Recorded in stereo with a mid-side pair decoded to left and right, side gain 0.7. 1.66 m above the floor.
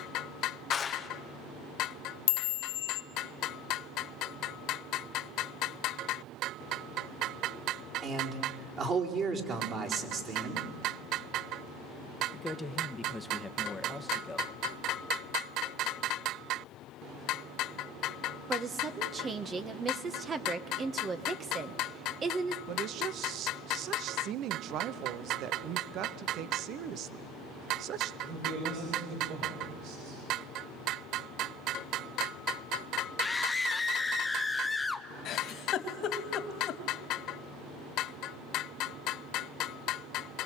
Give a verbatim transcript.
And a whole year's gone by since then. We go to him because we have nowhere else to go. For the sudden changing of Missus Tebrick into a vixen isn't it? But it's just such seeming trifles that we've got to take seriously. Such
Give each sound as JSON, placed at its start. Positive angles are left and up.
{"t": 0.7, "sound": "a clap", "azimuth_deg": 30, "distance_m": 1.0}
{"t": 2.3, "sound": "a chime", "azimuth_deg": 70, "distance_m": 0.8}
{"t": 8.0, "sound": "a man speaking", "azimuth_deg": -40, "distance_m": 4.5}
{"t": 12.3, "sound": "a man speaking", "azimuth_deg": 10, "distance_m": 1.4}
{"t": 18.5, "sound": "a woman speaking", "azimuth_deg": -30, "distance_m": 1.3}
{"t": 22.7, "sound": "a woman speaking", "azimuth_deg": -50, "distance_m": 0.9}
{"t": 28.2, "sound": "a man speaking", "azimuth_deg": -65, "distance_m": 7.5}
{"t": 33.2, "sound": "a scream", "azimuth_deg": 15, "distance_m": 1.0}
{"t": 35.2, "sound": "a giggle", "azimuth_deg": 45, "distance_m": 2.0}